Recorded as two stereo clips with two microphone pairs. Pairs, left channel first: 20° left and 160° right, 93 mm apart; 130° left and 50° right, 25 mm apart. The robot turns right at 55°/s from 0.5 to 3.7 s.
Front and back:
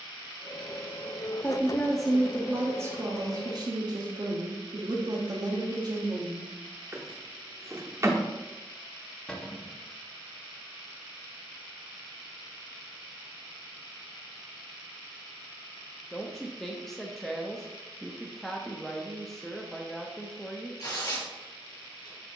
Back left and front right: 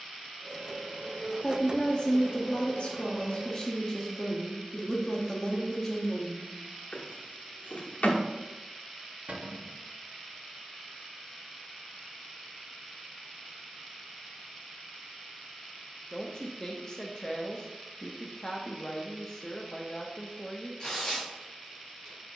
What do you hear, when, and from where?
1.4 s a woman speaking: 75° left, 0.9 m; by 6.5 s 160° right, 0.9 m
6.9 s a drawer: 140° left, 0.7 m
9.3 s a cupboard door: 60° right, 0.6 m
16.1 s a woman speaking: 100° left, 0.5 m
20.8 s tearing paper: 65° left, 2.0 m